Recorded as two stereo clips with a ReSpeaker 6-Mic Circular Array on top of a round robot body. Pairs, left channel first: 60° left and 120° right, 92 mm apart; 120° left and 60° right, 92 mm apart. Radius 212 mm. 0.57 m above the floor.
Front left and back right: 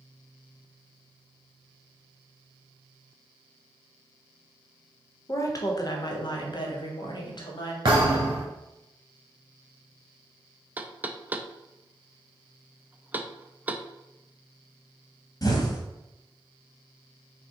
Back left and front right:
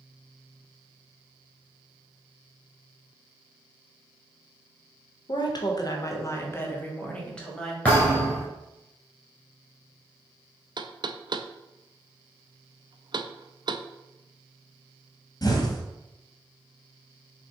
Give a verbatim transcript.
Were I told that I might lie in bed every morning until nine,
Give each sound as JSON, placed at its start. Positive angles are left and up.
{"t": 5.3, "sound": "a woman speaking", "azimuth_deg": 105, "distance_m": 1.2}
{"t": 7.8, "sound": "a thud", "azimuth_deg": -165, "distance_m": 1.3}
{"t": 10.8, "sound": "knocking", "azimuth_deg": -50, "distance_m": 0.5}
{"t": 15.4, "sound": "an explosion", "azimuth_deg": 90, "distance_m": 1.5}